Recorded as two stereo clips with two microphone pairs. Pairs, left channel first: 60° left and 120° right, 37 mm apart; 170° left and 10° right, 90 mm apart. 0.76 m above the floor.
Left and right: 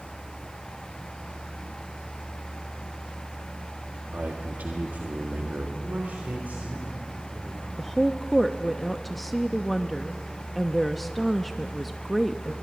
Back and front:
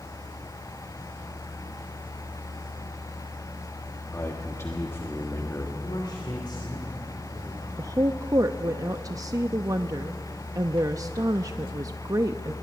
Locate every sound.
4.1 s a man speaking: 140° right, 1.4 m
5.8 s a man speaking: 160° right, 2.5 m
7.8 s a woman speaking: 30° right, 0.6 m